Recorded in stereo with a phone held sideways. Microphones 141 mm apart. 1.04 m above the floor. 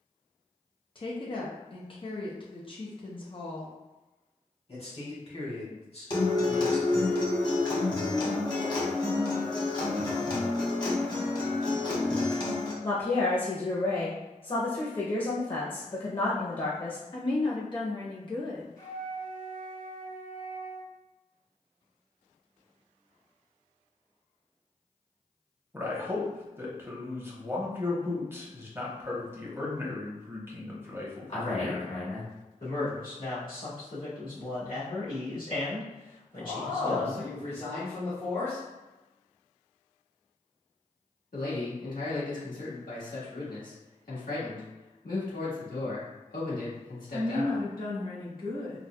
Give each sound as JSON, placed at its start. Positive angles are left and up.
{"t": 0.9, "sound": "a woman speaking", "side_deg": 40, "distance_m": 0.6}
{"t": 4.7, "sound": "a man speaking", "side_deg": 45, "distance_m": 1.3}
{"t": 6.1, "sound": "a guitar", "side_deg": 30, "distance_m": 1.0}
{"t": 12.8, "sound": "a woman speaking", "side_deg": 35, "distance_m": 0.6}
{"t": 17.1, "sound": "a woman speaking", "side_deg": 35, "distance_m": 0.9}
{"t": 18.8, "sound": "a flute", "side_deg": 65, "distance_m": 1.4}
{"t": 25.7, "sound": "a man speaking", "side_deg": -15, "distance_m": 0.8}
{"t": 31.3, "sound": "a man speaking", "side_deg": 55, "distance_m": 2.0}
{"t": 32.6, "sound": "a man speaking", "side_deg": 85, "distance_m": 1.8}
{"t": 36.4, "sound": "a man speaking", "side_deg": 45, "distance_m": 1.0}
{"t": 41.3, "sound": "a man speaking", "side_deg": 80, "distance_m": 1.5}
{"t": 47.1, "sound": "a woman speaking", "side_deg": 80, "distance_m": 1.9}